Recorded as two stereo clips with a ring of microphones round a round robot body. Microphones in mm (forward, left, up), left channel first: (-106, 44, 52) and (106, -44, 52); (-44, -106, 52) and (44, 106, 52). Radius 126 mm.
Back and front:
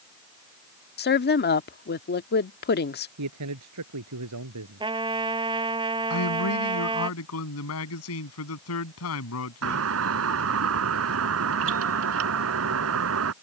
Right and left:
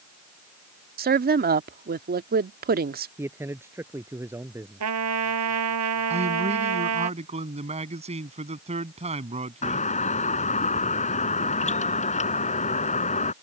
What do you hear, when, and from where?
1.0 s a woman speaking: 115° left
3.2 s a man speaking: 15° right
4.8 s a trumpet: 50° left
6.1 s a man speaking: 130° left
9.6 s a doorbell: 50° right